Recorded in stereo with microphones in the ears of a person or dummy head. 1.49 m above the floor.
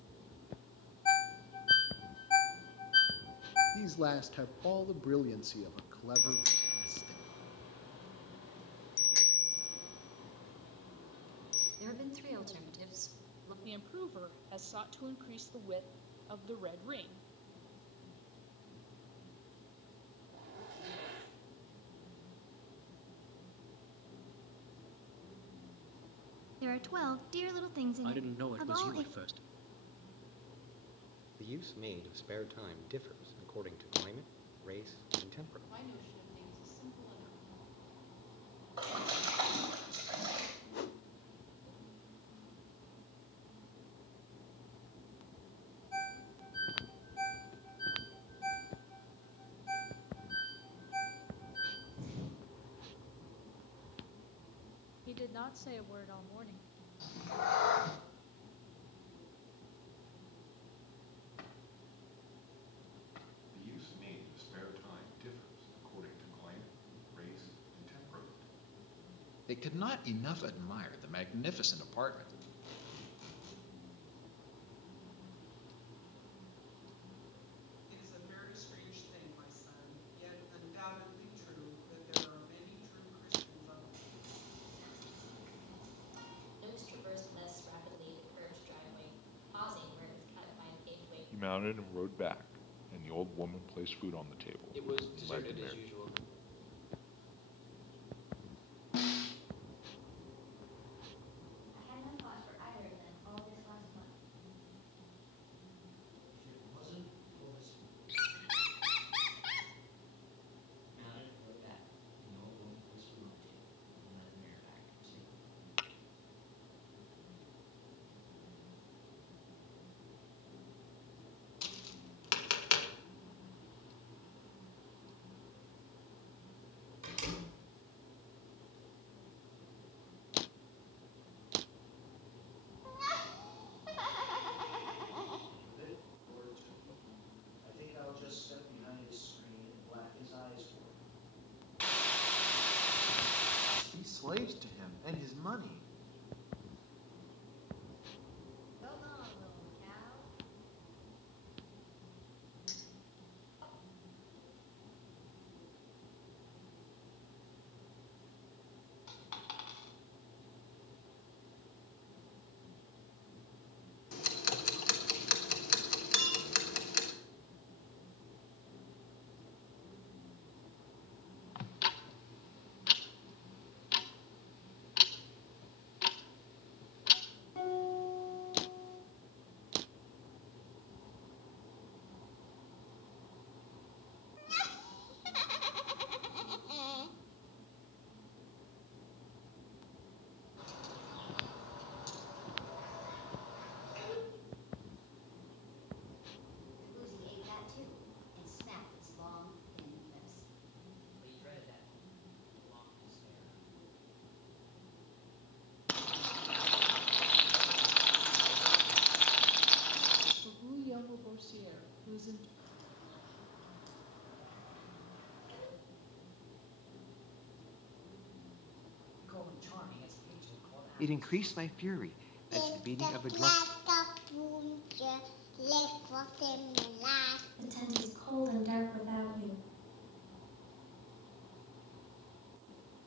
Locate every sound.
1.1 s a ringtone: 30° left (ahead or behind), 0.6 m
3.7 s a man speaking: 75° left (ahead or behind), 0.8 m
6.2 s a bicycle bell: 70° left (ahead or behind), 4.5 m
11.8 s a woman speaking: 60° right (ahead or behind), 2.0 m
13.6 s a woman speaking: 35° right (ahead or behind), 0.7 m
20.3 s a zipper: 50° right (ahead or behind), 1.3 m
26.6 s a woman speaking: 75° right (ahead or behind), 0.5 m
28.0 s a man speaking: 60° right (ahead or behind), 0.6 m
31.4 s a man speaking: 10° right (ahead or behind), 0.9 m
35.7 s a woman speaking: 85° left, 6 m
38.8 s a splash: 30° right (ahead or behind), 5 m
40.7 s a whoosh: 50° left (ahead or behind), 0.8 m
45.9 s a ringtone: 15° left (ahead or behind), 3.5 m
51.9 s a thud: 40° right (ahead or behind), 7.5 m
55.1 s a woman speaking: 45° left (ahead or behind), 0.9 m
57.0 s a cat meowing: 50° left (ahead or behind), 1.2 m
61.4 s a drawer: 55° left (ahead or behind), 2.5 m
63.5 s a man speaking: 5° right (ahead or behind), 9.5 m
69.5 s a man speaking: 70° left (ahead or behind), 1.3 m
72.4 s tape being pulled: 85° left, 6.5 m
77.9 s a woman speaking: 80° left, 8.5 m
83.9 s whispering: 50° right (ahead or behind), 4 m
86.6 s a woman speaking: 40° right (ahead or behind), 6.5 m
91.3 s a man speaking: 15° left (ahead or behind), 0.6 m
94.7 s a man speaking: 40° left (ahead or behind), 3 m
98.9 s a snare drum: 55° left (ahead or behind), 1.5 m
101.7 s a woman speaking: 30° right (ahead or behind), 9 m
106.3 s a man speaking: 45° right (ahead or behind), 10 m
108.1 s a squeak: 50° left (ahead or behind), 1.2 m
110.9 s a man speaking: 45° right (ahead or behind), 7.5 m
115.8 s tapping: 80° left, 0.5 m
121.6 s tapping: 90° left, 1.7 m
127.0 s a door slam: 45° right (ahead or behind), 4 m
132.8 s laughter: 5° right (ahead or behind), 2.5 m
135.5 s a man speaking: 25° left (ahead or behind), 8.5 m
141.8 s a hiss: 5° left (ahead or behind), 0.9 m
143.9 s a man speaking: 20° right (ahead or behind), 1.9 m
148.8 s a woman speaking: 15° right (ahead or behind), 7 m
152.7 s a clink: 75° left (ahead or behind), 6 m
159.1 s a dropped coin: 50° left (ahead or behind), 2.5 m
164.1 s ticking: 40° left (ahead or behind), 1.4 m
166.1 s a clink: 40° right (ahead or behind), 8.5 m
171.6 s ticking: 55° left (ahead or behind), 0.9 m
177.6 s a piano: 45° left (ahead or behind), 6 m
184.4 s laughter: 40° left (ahead or behind), 1.4 m
190.6 s a bird: 80° left, 8.5 m
196.8 s a woman speaking: 45° left (ahead or behind), 7.5 m
201.2 s a man speaking: 10° left (ahead or behind), 4.5 m
205.9 s frying: centre (ahead or behind), 0.8 m
210.4 s a woman speaking: 30° right (ahead or behind), 2 m
212.6 s a bird: 30° left (ahead or behind), 4 m
219.2 s a man speaking: 15° left (ahead or behind), 6 m
221.0 s a man speaking: centre (ahead or behind), 0.7 m
222.5 s singing: 70° left (ahead or behind), 1.6 m
227.6 s a woman speaking: 45° right (ahead or behind), 7 m